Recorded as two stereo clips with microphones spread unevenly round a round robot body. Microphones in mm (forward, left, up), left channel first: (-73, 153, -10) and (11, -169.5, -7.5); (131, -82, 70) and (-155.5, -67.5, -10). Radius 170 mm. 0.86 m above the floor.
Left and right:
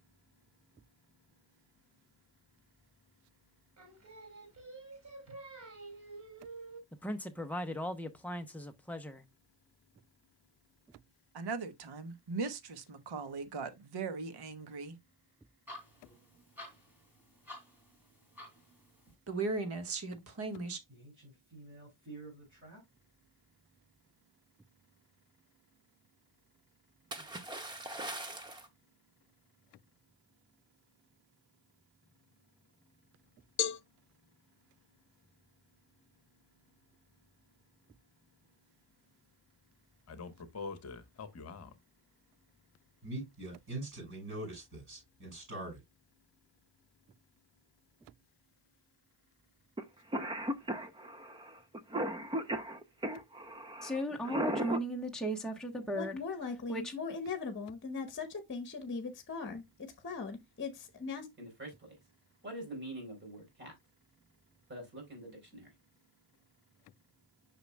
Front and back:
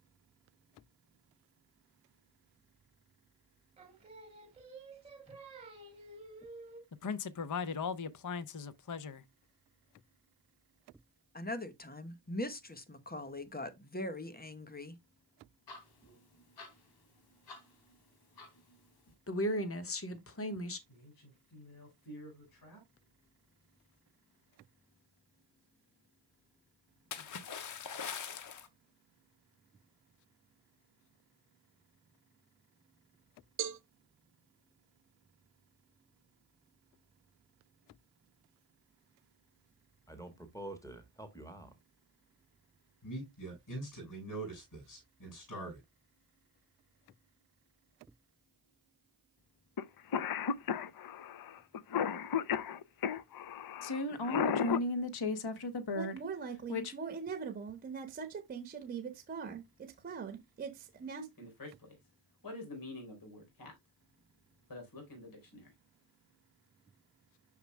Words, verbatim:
The prince had provided all the appliances of pleasure. Another time, Mistress Macaulay got very angry. The weariness she had plainly... Sh- the ancient female fear of the trap? I don't propose to help you out. Mitya instantly noticed this and started. Soon all were joining in the chase after the bird. But more likely, which more inevitable than that such a thing should leave its scar, its cloud, its mass... In the first place, what is the meaning of the word cat? Let us look in the dictionary.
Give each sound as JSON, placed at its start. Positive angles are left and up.
{"t": 3.8, "sound": "singing", "azimuth_deg": -115, "distance_m": 3.5}
{"t": 6.9, "sound": "a man speaking", "azimuth_deg": 20, "distance_m": 0.5}
{"t": 11.3, "sound": "a woman speaking", "azimuth_deg": -70, "distance_m": 1.0}
{"t": 15.7, "sound": "ticking", "azimuth_deg": 10, "distance_m": 2.5}
{"t": 19.3, "sound": "a woman speaking", "azimuth_deg": -45, "distance_m": 1.2}
{"t": 20.9, "sound": "a man speaking", "azimuth_deg": -15, "distance_m": 5.0}
{"t": 27.1, "sound": "a splash", "azimuth_deg": 0, "distance_m": 0.7}
{"t": 33.6, "sound": "a cowbell", "azimuth_deg": 125, "distance_m": 0.5}
{"t": 40.1, "sound": "a man speaking", "azimuth_deg": 90, "distance_m": 0.9}
{"t": 43.0, "sound": "a man speaking", "azimuth_deg": -20, "distance_m": 7.0}
{"t": 49.8, "sound": "a cough", "azimuth_deg": 0, "distance_m": 0.5}
{"t": 53.8, "sound": "a woman speaking", "azimuth_deg": 15, "distance_m": 1.0}
{"t": 56.0, "sound": "a woman speaking", "azimuth_deg": 150, "distance_m": 0.9}
{"t": 61.4, "sound": "a man speaking", "azimuth_deg": -15, "distance_m": 4.0}